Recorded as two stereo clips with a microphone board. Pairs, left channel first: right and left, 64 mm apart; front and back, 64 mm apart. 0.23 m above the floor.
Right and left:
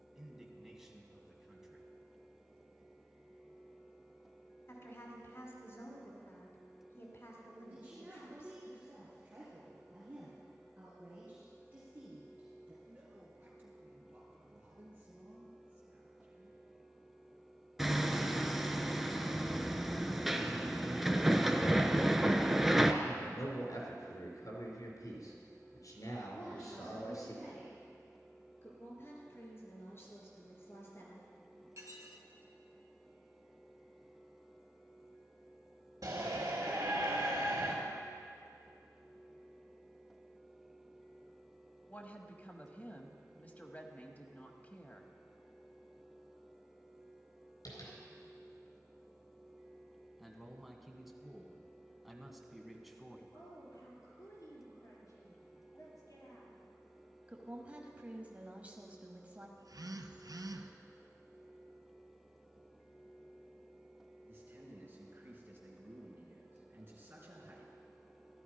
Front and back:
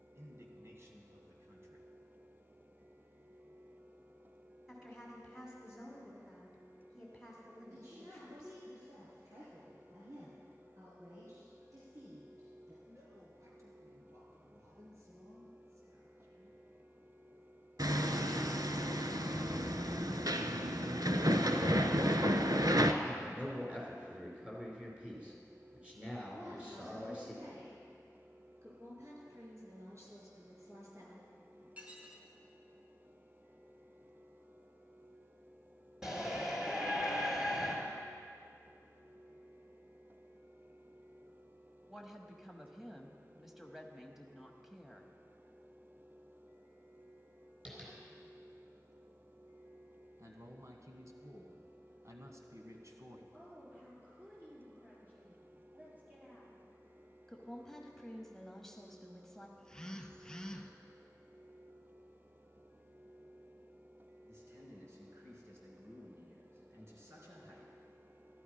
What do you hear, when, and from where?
0.1 s a man speaking: 170° left, 1.9 m
4.7 s a woman speaking: 90° right, 1.9 m
7.7 s a woman speaking: 155° left, 3.5 m
12.8 s a man speaking: 150° left, 4 m
17.8 s hammering: 175° left, 0.8 m
23.0 s a man speaking: 105° right, 3.5 m
26.3 s a woman speaking: 155° right, 5 m
28.6 s a woman speaking: 140° right, 4 m
31.8 s dishes clattering: 120° left, 1.6 m
36.0 s a shout: 105° left, 3 m
41.9 s a woman speaking: 100° right, 1.2 m
47.6 s tapping: 95° right, 3.5 m
50.2 s a man speaking: 175° left, 1.6 m
53.3 s a woman speaking: 115° right, 6 m
57.3 s a woman speaking: 75° left, 1.1 m
59.6 s a phone buzzing: 80° left, 0.7 m
64.3 s a man speaking: 140° left, 3.5 m